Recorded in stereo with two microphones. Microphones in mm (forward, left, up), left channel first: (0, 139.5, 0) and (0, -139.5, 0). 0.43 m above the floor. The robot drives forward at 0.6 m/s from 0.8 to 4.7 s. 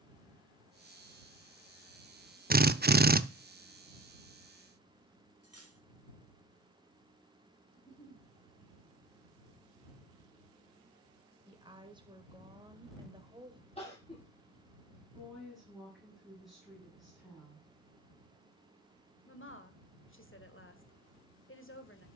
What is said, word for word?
The eyes were gone and the whole boy is walking through the street of his town. Mamma, she said at last, it is over now.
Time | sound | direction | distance
2.5 | a drill | 35° right (ahead or behind) | 0.6 m
5.4 | cutlery clinking | 60° right (ahead or behind) | 1.3 m
7.8 | a giggle | 15° left (ahead or behind) | 6 m
11.5 | a woman speaking | 15° right (ahead or behind) | 1.8 m
13.8 | crying | 20° left (ahead or behind) | 8.5 m
15.2 | a woman speaking | centre (ahead or behind) | 4.5 m
19.3 | a woman speaking | 45° left (ahead or behind) | 1.6 m